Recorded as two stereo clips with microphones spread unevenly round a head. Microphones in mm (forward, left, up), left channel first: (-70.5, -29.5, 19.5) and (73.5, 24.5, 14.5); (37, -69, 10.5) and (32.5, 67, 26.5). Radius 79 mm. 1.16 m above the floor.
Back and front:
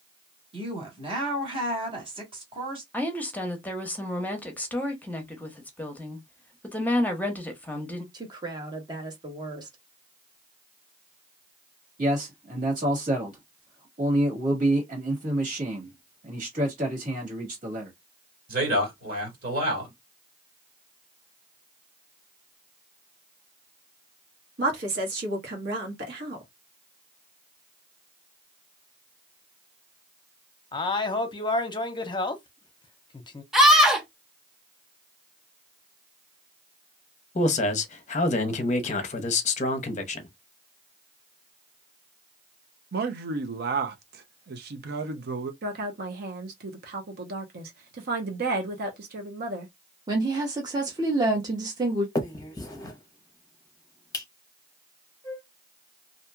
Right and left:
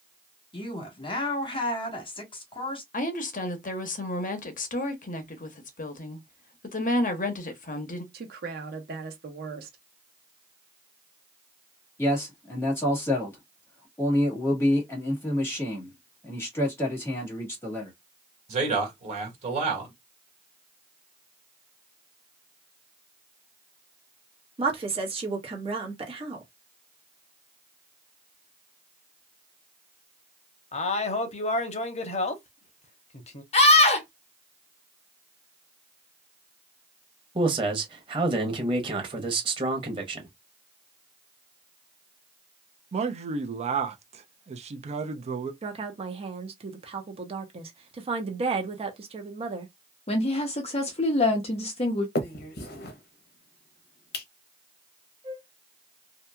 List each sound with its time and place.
0.5 s a woman speaking: 35° right, 1.4 m
2.9 s a woman speaking: 80° right, 0.8 m
8.1 s a woman speaking: 85° left, 1.0 m
12.0 s a man speaking: 15° right, 1.7 m
18.5 s a man speaking: 55° left, 1.9 m
24.6 s a woman speaking: 45° left, 1.3 m
30.7 s a man speaking: 100° right, 0.7 m
33.5 s a scream: 65° right, 1.0 m
37.4 s a man speaking: 155° left, 0.7 m
42.9 s a man speaking: 50° left, 0.6 m
45.6 s a woman speaking: 45° left, 0.8 m
50.1 s a woman speaking: 45° right, 0.7 m
52.1 s a finger snap: 90° right, 0.7 m
55.2 s a flute: 140° left, 1.1 m